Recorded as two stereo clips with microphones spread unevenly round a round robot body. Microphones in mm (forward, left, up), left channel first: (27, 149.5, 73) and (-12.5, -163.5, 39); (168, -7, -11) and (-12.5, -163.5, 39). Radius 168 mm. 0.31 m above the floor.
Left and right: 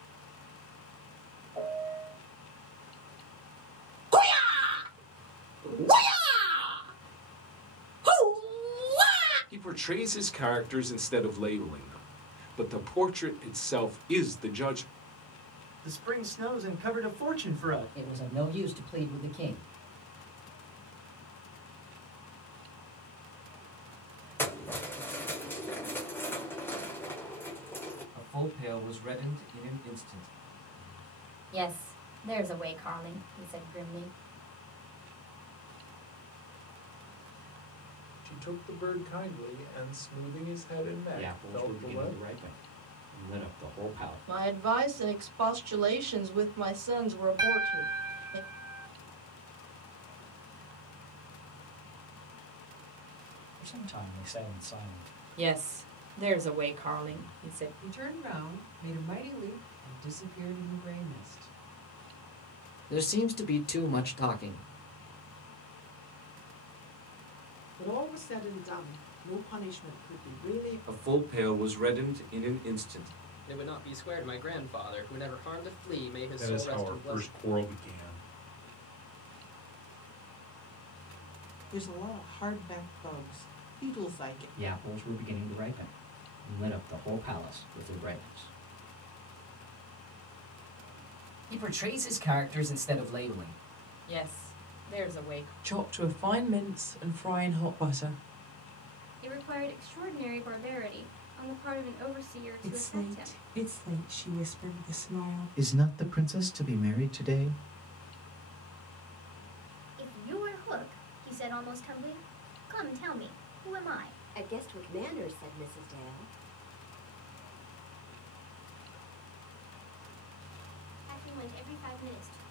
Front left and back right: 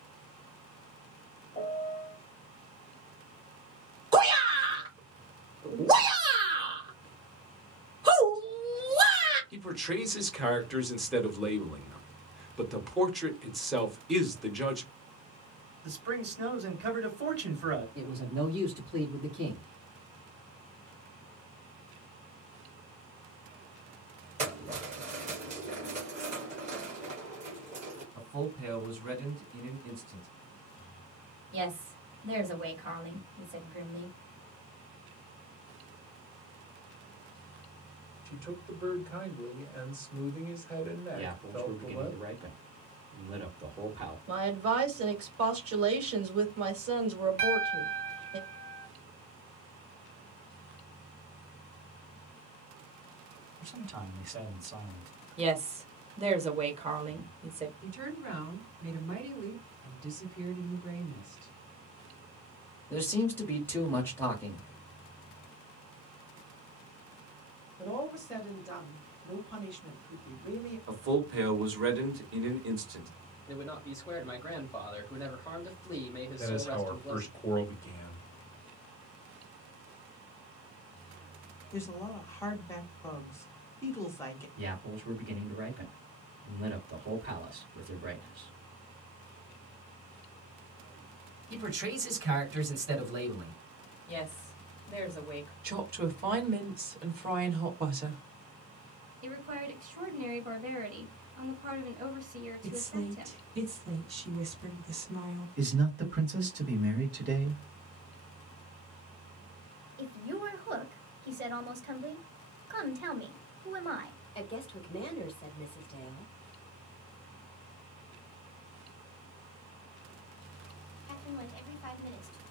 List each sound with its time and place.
1.6 s a piano: 15° right, 0.8 m
4.1 s a shout: 60° right, 0.9 m
9.5 s a man speaking: 15° right, 0.9 m
15.8 s a man speaking: 100° right, 1.8 m
17.9 s a man speaking: 175° left, 1.3 m
24.4 s keys jangling: 175° left, 0.7 m
28.1 s a man speaking: straight behind, 2 m
31.5 s a woman speaking: 175° right, 1.6 m
38.2 s a man speaking: 130° left, 1.8 m
41.1 s a man speaking: 75° right, 0.9 m
44.3 s a woman speaking: 110° right, 1.3 m
47.4 s a piano: 155° right, 0.8 m
53.6 s a man speaking: 160° left, 1.8 m
55.4 s a woman speaking: 75° right, 1.0 m
57.8 s a woman speaking: 170° right, 2 m
62.9 s a man speaking: 60° left, 0.9 m
67.8 s a woman speaking: 110° left, 1.1 m
70.9 s a man speaking: 125° right, 1.3 m
73.5 s a man speaking: 75° left, 1.0 m
76.4 s a man speaking: 40° left, 1.3 m
81.7 s a woman speaking: 15° left, 0.9 m
84.6 s a man speaking: 150° right, 1.6 m
91.5 s a man speaking: 175° right, 2.0 m
94.1 s a woman speaking: 80° left, 1.1 m
95.6 s a woman speaking: 150° right, 1.2 m
99.2 s a woman speaking: 80° right, 1.5 m
102.6 s a woman speaking: 175° right, 2 m
105.6 s a man speaking: 175° right, 1.4 m
110.0 s a woman speaking: 95° right, 1.3 m
114.3 s a woman speaking: 25° left, 1.3 m
121.1 s a woman speaking: 120° left, 1.7 m